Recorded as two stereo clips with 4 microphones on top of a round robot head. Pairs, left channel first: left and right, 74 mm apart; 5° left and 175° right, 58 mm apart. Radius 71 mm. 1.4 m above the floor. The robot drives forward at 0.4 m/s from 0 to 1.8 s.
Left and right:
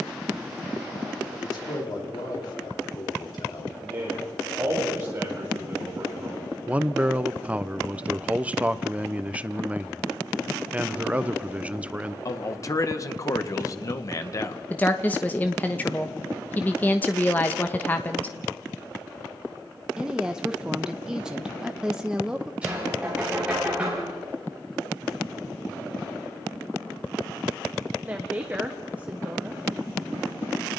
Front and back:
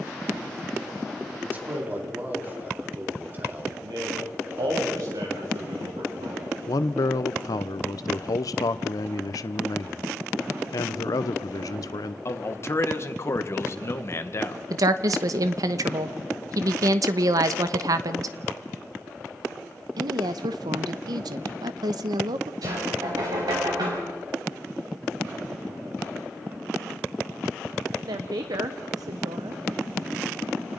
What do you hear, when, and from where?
1.4 s a man speaking: 125° left, 4 m; by 4.8 s 130° left, 4 m
3.8 s a man speaking: 160° right, 7.5 m
6.7 s a man speaking: 20° right, 0.9 m
12.2 s a man speaking: 45° left, 1.9 m
14.7 s a woman speaking: 160° left, 1.2 m
20.0 s a woman speaking: 175° right, 1.0 m
22.6 s knocking: 165° right, 6.5 m
28.1 s a woman speaking: 165° right, 1.1 m